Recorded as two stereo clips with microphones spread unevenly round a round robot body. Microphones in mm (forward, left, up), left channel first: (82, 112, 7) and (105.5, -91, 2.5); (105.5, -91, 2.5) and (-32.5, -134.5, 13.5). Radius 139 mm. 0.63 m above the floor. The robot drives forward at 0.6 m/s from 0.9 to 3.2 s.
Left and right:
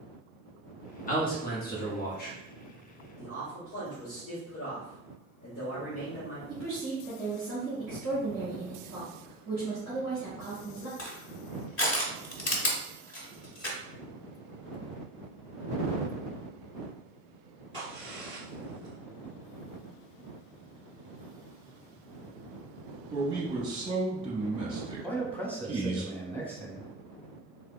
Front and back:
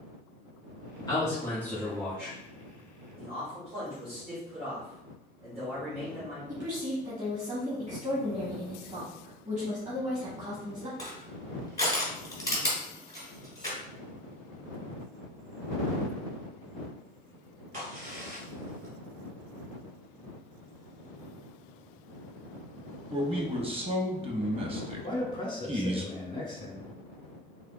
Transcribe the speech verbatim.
Alice glanced at her watch. The awful plunge was stiff put off, and though I remained at my... He perceived that there was something extraordinary in his fall, which must otherwise have caused him slumber. For we were so domestic. Quite oppressive, said the man next to him.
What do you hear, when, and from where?
1.1 s a man speaking: 65° left, 1.1 m; by 2.4 s 125° left, 1.1 m
3.2 s a man speaking: 145° left, 1.3 m
6.5 s a woman speaking: 155° right, 1.1 m
11.0 s crushing: 85° left, 0.9 m
17.7 s a crack: 155° right, 1.9 m
23.1 s a man speaking: 135° right, 0.6 m
25.0 s a man speaking: 15° left, 1.0 m